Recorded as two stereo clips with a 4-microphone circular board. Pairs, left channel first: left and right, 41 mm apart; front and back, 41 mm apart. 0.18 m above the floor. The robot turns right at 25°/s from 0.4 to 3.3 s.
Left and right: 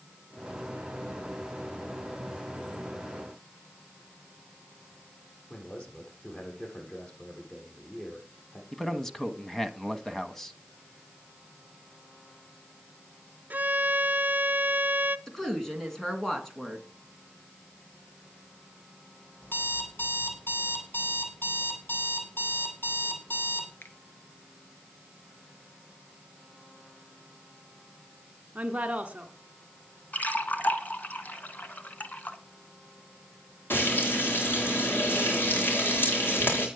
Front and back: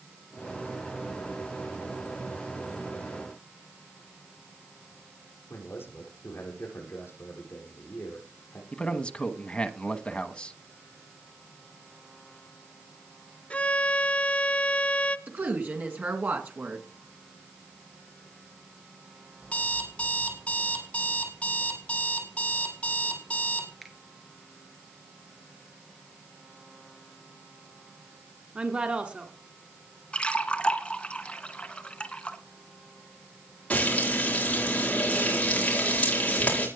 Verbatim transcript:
Queen Elizabeth, who had a different dress for every day of the year, he put on his coat and hat and left the house. Seclusion is her watchword. I'm glad also.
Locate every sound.
5.5 s a man speaking: 30° left, 7.5 m
8.7 s a man speaking: 20° left, 1.2 m
13.5 s a violin: 55° right, 1.0 m
15.3 s a woman speaking: 170° left, 2 m
19.4 s an alarm clock: 55° left, 3 m
23.8 s a finger snap: 95° left, 3 m
28.6 s a woman speaking: 135° right, 1.4 m
30.1 s a splash: 55° left, 1.9 m
33.7 s frying: 55° left, 8 m